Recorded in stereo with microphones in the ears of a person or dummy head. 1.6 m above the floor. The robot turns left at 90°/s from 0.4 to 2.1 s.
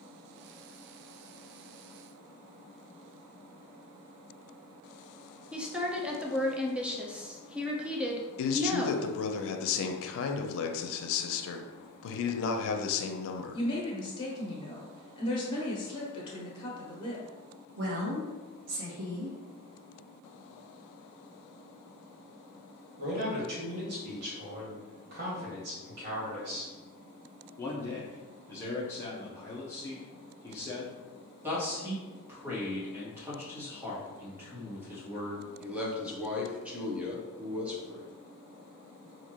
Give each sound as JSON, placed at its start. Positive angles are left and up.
{"t": 5.5, "sound": "a woman speaking", "side_deg": -5, "distance_m": 0.7}
{"t": 8.4, "sound": "a man speaking", "side_deg": 75, "distance_m": 0.6}
{"t": 13.5, "sound": "a woman speaking", "side_deg": 30, "distance_m": 1.5}
{"t": 17.8, "sound": "a woman speaking", "side_deg": -75, "distance_m": 1.4}
{"t": 23.0, "sound": "a man speaking", "side_deg": -60, "distance_m": 1.7}
{"t": 27.6, "sound": "a man speaking", "side_deg": 10, "distance_m": 0.8}
{"t": 31.4, "sound": "a man speaking", "side_deg": -15, "distance_m": 1.6}
{"t": 35.6, "sound": "a man speaking", "side_deg": -10, "distance_m": 0.9}